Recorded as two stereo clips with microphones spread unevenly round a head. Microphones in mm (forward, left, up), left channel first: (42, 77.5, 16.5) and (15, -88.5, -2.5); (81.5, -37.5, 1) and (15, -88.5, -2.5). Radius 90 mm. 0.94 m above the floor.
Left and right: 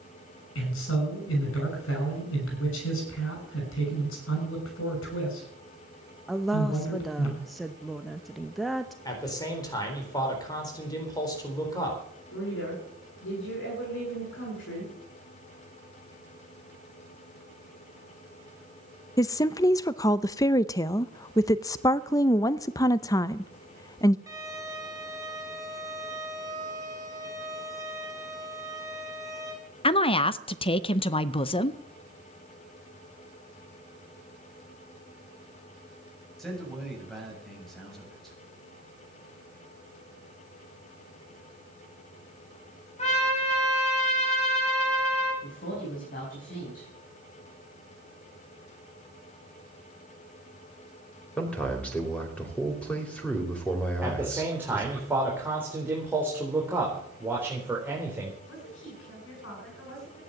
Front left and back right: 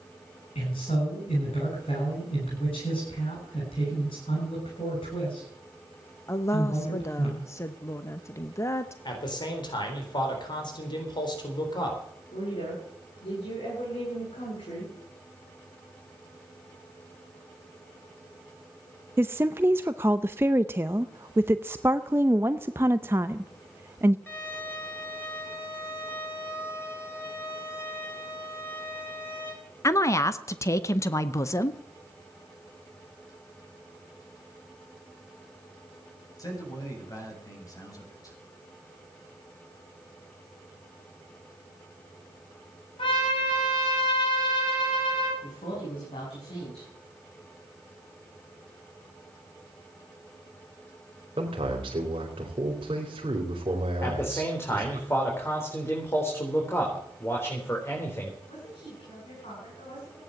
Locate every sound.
0.6 s a man speaking: 85° left, 6.5 m
6.3 s a woman speaking: 15° right, 0.9 m
9.1 s a man speaking: 15° left, 4 m
12.3 s a woman speaking: 70° left, 8.5 m
19.2 s a woman speaking: 155° left, 0.5 m
24.3 s a violin: 30° right, 6.5 m
29.8 s a woman speaking: 40° left, 0.6 m
36.4 s a man speaking: 5° right, 7 m
43.0 s a trumpet: 30° left, 6 m
45.4 s a woman speaking: 40° left, 7 m
51.4 s a man speaking: 165° left, 2.5 m
54.0 s a man speaking: 20° right, 4 m
58.5 s a woman speaking: 75° left, 8 m